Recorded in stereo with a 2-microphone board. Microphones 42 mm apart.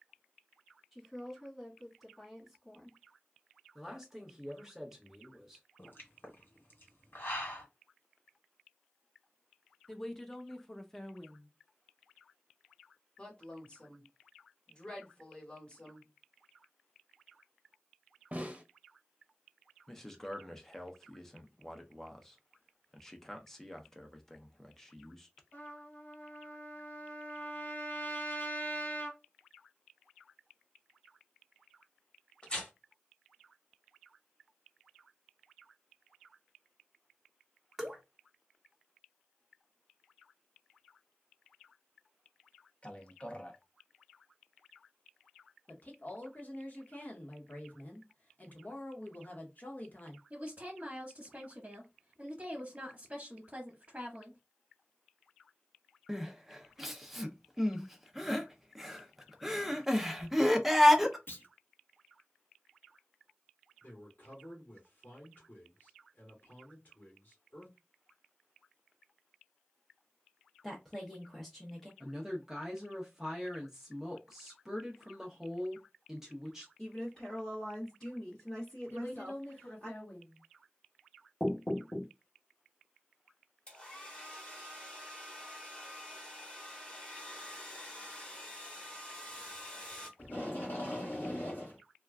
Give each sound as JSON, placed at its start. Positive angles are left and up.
{"t": 0.9, "sound": "a woman speaking", "side_deg": 0, "distance_m": 1.7}
{"t": 3.8, "sound": "a man speaking", "side_deg": -10, "distance_m": 1.6}
{"t": 5.8, "sound": "a pop", "side_deg": 60, "distance_m": 1.4}
{"t": 9.9, "sound": "a woman speaking", "side_deg": 10, "distance_m": 0.6}
{"t": 13.2, "sound": "a woman speaking", "side_deg": 25, "distance_m": 1.4}
{"t": 18.3, "sound": "a snare drum", "side_deg": -35, "distance_m": 0.7}
{"t": 19.9, "sound": "a man speaking", "side_deg": 10, "distance_m": 0.7}
{"t": 25.5, "sound": "a trumpet", "side_deg": 45, "distance_m": 0.9}
{"t": 32.4, "sound": "tearing paper", "side_deg": 25, "distance_m": 1.4}
{"t": 37.8, "sound": "dripping", "side_deg": -5, "distance_m": 1.0}
{"t": 42.8, "sound": "a man speaking", "side_deg": 30, "distance_m": 0.7}
{"t": 45.7, "sound": "a woman speaking", "side_deg": 45, "distance_m": 1.1}
{"t": 50.3, "sound": "a woman speaking", "side_deg": -45, "distance_m": 1.0}
{"t": 56.1, "sound": "crying", "side_deg": -5, "distance_m": 0.5}
{"t": 61.3, "sound": "a clunk", "side_deg": 60, "distance_m": 0.5}
{"t": 63.8, "sound": "a man speaking", "side_deg": 50, "distance_m": 2.0}
{"t": 70.6, "sound": "a woman speaking", "side_deg": 5, "distance_m": 0.7}
{"t": 72.0, "sound": "a woman speaking", "side_deg": -10, "distance_m": 0.6}
{"t": 76.8, "sound": "a woman speaking", "side_deg": 25, "distance_m": 1.1}
{"t": 78.9, "sound": "a woman speaking", "side_deg": 55, "distance_m": 1.8}
{"t": 81.4, "sound": "knocking", "side_deg": 25, "distance_m": 0.9}
{"t": 83.7, "sound": "a hair dryer", "side_deg": 25, "distance_m": 1.4}
{"t": 90.2, "sound": "tape being pulled", "side_deg": 50, "distance_m": 2.0}